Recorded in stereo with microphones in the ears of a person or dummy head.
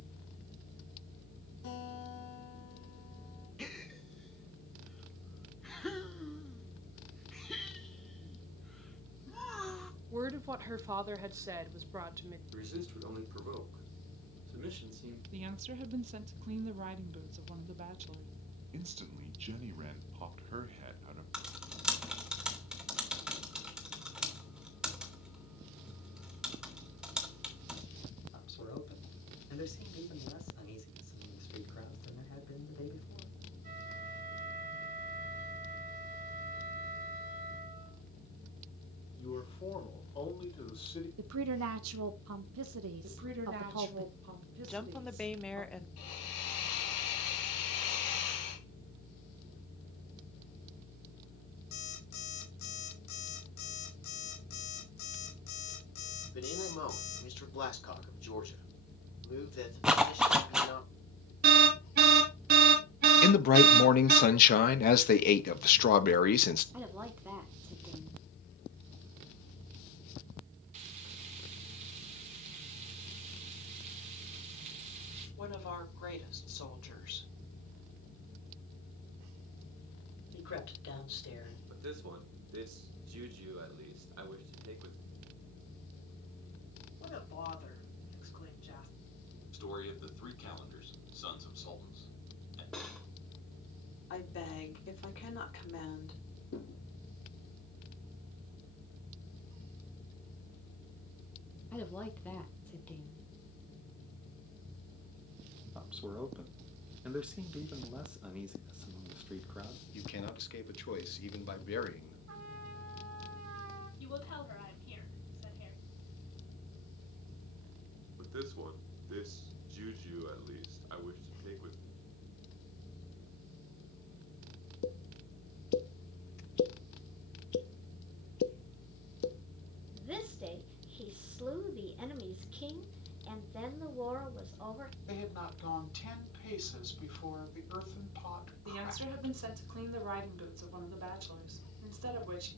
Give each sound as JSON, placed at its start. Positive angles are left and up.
{"t": 1.6, "sound": "a guitar", "side_deg": 75, "distance_m": 4.0}
{"t": 3.6, "sound": "a gasp", "side_deg": 0, "distance_m": 0.9}
{"t": 10.1, "sound": "a woman speaking", "side_deg": -20, "distance_m": 0.8}
{"t": 12.5, "sound": "a man speaking", "side_deg": -65, "distance_m": 2.5}
{"t": 15.3, "sound": "a woman speaking", "side_deg": -40, "distance_m": 0.6}
{"t": 18.7, "sound": "a man speaking", "side_deg": -30, "distance_m": 0.8}
{"t": 21.3, "sound": "typing on a keyboard", "side_deg": -5, "distance_m": 1.8}
{"t": 28.3, "sound": "a man speaking", "side_deg": 90, "distance_m": 5.5}
{"t": 33.6, "sound": "a flute", "side_deg": -50, "distance_m": 3.5}
{"t": 39.2, "sound": "a man speaking", "side_deg": 30, "distance_m": 2.0}
{"t": 41.2, "sound": "a woman speaking", "side_deg": -80, "distance_m": 0.8}
{"t": 43.0, "sound": "a woman speaking", "side_deg": -65, "distance_m": 2.0}
{"t": 44.6, "sound": "a woman speaking", "side_deg": 5, "distance_m": 0.7}
{"t": 46.0, "sound": "a hiss", "side_deg": 75, "distance_m": 7.0}
{"t": 51.7, "sound": "an alarm clock", "side_deg": 75, "distance_m": 4.0}
{"t": 56.3, "sound": "a man speaking", "side_deg": 75, "distance_m": 4.0}
{"t": 59.8, "sound": "a zipper", "side_deg": -5, "distance_m": 1.0}
{"t": 61.4, "sound": "an alarm", "side_deg": -55, "distance_m": 2.0}
{"t": 63.2, "sound": "a man speaking", "side_deg": 45, "distance_m": 1.0}
{"t": 66.7, "sound": "a woman speaking", "side_deg": -10, "distance_m": 1.6}
{"t": 70.7, "sound": "frying", "side_deg": -40, "distance_m": 3.0}
{"t": 75.4, "sound": "a woman speaking", "side_deg": 80, "distance_m": 4.0}
{"t": 80.3, "sound": "a man speaking", "side_deg": 80, "distance_m": 5.0}
{"t": 81.7, "sound": "a man speaking", "side_deg": -80, "distance_m": 2.0}
{"t": 87.0, "sound": "a woman speaking", "side_deg": 65, "distance_m": 5.0}
{"t": 89.5, "sound": "a man speaking", "side_deg": 75, "distance_m": 7.0}
{"t": 92.7, "sound": "cutlery clinking", "side_deg": 5, "distance_m": 1.9}
{"t": 94.1, "sound": "a woman speaking", "side_deg": 65, "distance_m": 4.0}
{"t": 96.5, "sound": "a thud", "side_deg": 55, "distance_m": 4.0}
{"t": 101.7, "sound": "a woman speaking", "side_deg": 10, "distance_m": 1.2}
{"t": 105.8, "sound": "a man speaking", "side_deg": -5, "distance_m": 1.5}
{"t": 109.9, "sound": "a man speaking", "side_deg": 55, "distance_m": 2.0}
{"t": 112.3, "sound": "a trumpet", "side_deg": -85, "distance_m": 3.5}
{"t": 114.0, "sound": "a woman speaking", "side_deg": 90, "distance_m": 5.0}
{"t": 118.2, "sound": "a man speaking", "side_deg": -70, "distance_m": 1.7}
{"t": 124.8, "sound": "a pop", "side_deg": 50, "distance_m": 0.6}
{"t": 129.9, "sound": "a woman speaking", "side_deg": -10, "distance_m": 2.5}
{"t": 135.1, "sound": "a woman speaking", "side_deg": 80, "distance_m": 6.5}
{"t": 138.7, "sound": "a woman speaking", "side_deg": -75, "distance_m": 3.5}